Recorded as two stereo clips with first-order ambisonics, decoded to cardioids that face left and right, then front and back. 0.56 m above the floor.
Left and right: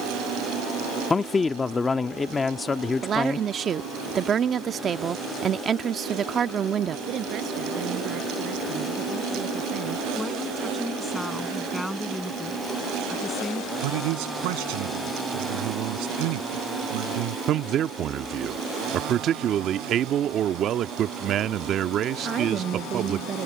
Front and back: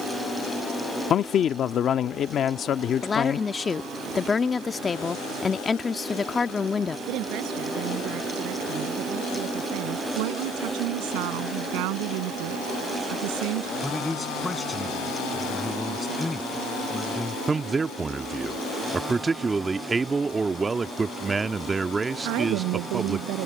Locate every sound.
1.1 s a man speaking: 25° left
3.0 s a woman speaking: 55° right
7.1 s a woman speaking: 145° right
10.2 s a woman speaking: straight behind
13.8 s a man speaking: 80° right
17.5 s a man speaking: 110° right
22.2 s a woman speaking: 150° right